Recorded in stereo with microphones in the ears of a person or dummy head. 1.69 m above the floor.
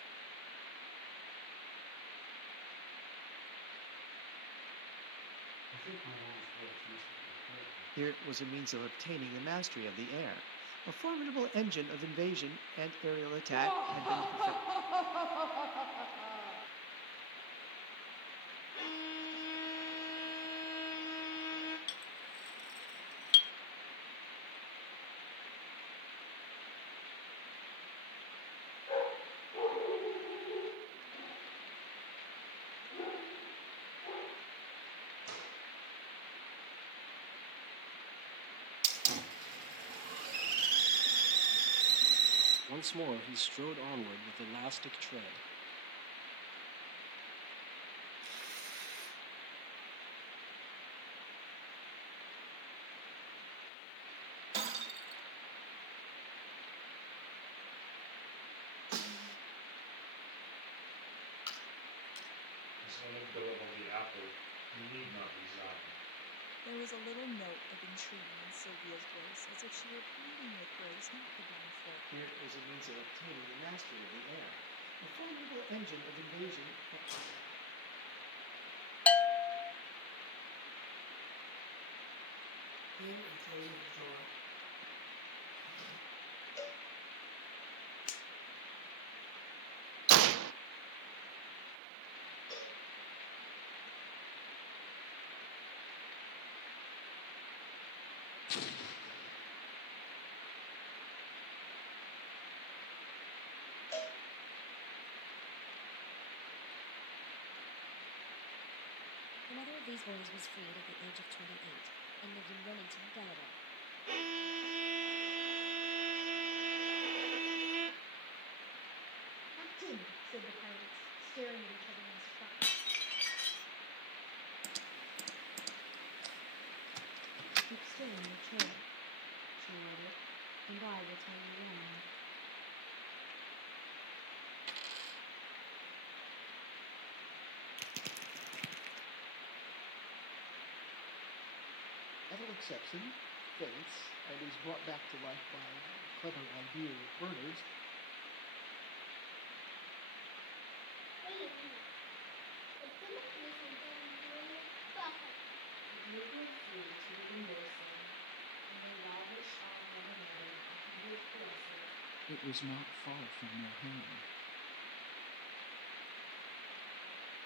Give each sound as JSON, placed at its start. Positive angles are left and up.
{"t": 5.7, "sound": "a man speaking", "side_deg": -65, "distance_m": 8.5}
{"t": 8.0, "sound": "a man speaking", "side_deg": -85, "distance_m": 0.5}
{"t": 13.5, "sound": "laughter", "side_deg": -5, "distance_m": 0.7}
{"t": 18.7, "sound": "a violin", "side_deg": 20, "distance_m": 2.0}
{"t": 21.9, "sound": "a clink", "side_deg": 50, "distance_m": 1.6}
{"t": 28.9, "sound": "a dog barking", "side_deg": 30, "distance_m": 6.5}
{"t": 35.3, "sound": "a gunshot", "side_deg": -85, "distance_m": 6.5}
{"t": 38.8, "sound": "a hiss", "side_deg": -50, "distance_m": 2.5}
{"t": 42.7, "sound": "a man speaking", "side_deg": -35, "distance_m": 0.8}
{"t": 48.2, "sound": "tearing paper", "side_deg": -55, "distance_m": 3.0}
{"t": 54.5, "sound": "breaking glass", "side_deg": -35, "distance_m": 2.0}
{"t": 58.9, "sound": "a snare drum", "side_deg": -70, "distance_m": 2.5}
{"t": 61.5, "sound": "a crack", "side_deg": 30, "distance_m": 3.5}
{"t": 62.8, "sound": "a man speaking", "side_deg": -50, "distance_m": 9.5}
{"t": 66.7, "sound": "a woman speaking", "side_deg": 45, "distance_m": 0.6}
{"t": 72.1, "sound": "a man speaking", "side_deg": -55, "distance_m": 3.0}
{"t": 77.1, "sound": "a gunshot", "side_deg": 70, "distance_m": 3.5}
{"t": 79.1, "sound": "a bell", "side_deg": 5, "distance_m": 0.5}
{"t": 83.0, "sound": "a drawer", "side_deg": -75, "distance_m": 5.5}
{"t": 86.6, "sound": "a cowbell", "side_deg": 15, "distance_m": 0.9}
{"t": 88.1, "sound": "a finger snap", "side_deg": 40, "distance_m": 0.7}
{"t": 90.1, "sound": "a gunshot", "side_deg": -75, "distance_m": 0.5}
{"t": 92.5, "sound": "a cowbell", "side_deg": 20, "distance_m": 7.0}
{"t": 98.5, "sound": "an explosion", "side_deg": 55, "distance_m": 1.0}
{"t": 103.9, "sound": "a cowbell", "side_deg": 15, "distance_m": 2.5}
{"t": 109.5, "sound": "a woman speaking", "side_deg": 30, "distance_m": 1.5}
{"t": 114.1, "sound": "a violin", "side_deg": -40, "distance_m": 1.0}
{"t": 119.6, "sound": "a woman speaking", "side_deg": 0, "distance_m": 2.5}
{"t": 122.6, "sound": "dishes clattering", "side_deg": 10, "distance_m": 1.5}
{"t": 124.6, "sound": "typing on a keyboard", "side_deg": -65, "distance_m": 0.8}
{"t": 127.7, "sound": "a woman speaking", "side_deg": -90, "distance_m": 1.5}
{"t": 134.7, "sound": "a dropped coin", "side_deg": -45, "distance_m": 1.8}
{"t": 137.8, "sound": "crushing", "side_deg": -45, "distance_m": 0.8}
{"t": 142.3, "sound": "a man speaking", "side_deg": 20, "distance_m": 1.6}
{"t": 151.2, "sound": "a child speaking", "side_deg": 5, "distance_m": 6.0}
{"t": 155.9, "sound": "a woman speaking", "side_deg": -85, "distance_m": 9.5}
{"t": 162.3, "sound": "a woman speaking", "side_deg": 45, "distance_m": 1.0}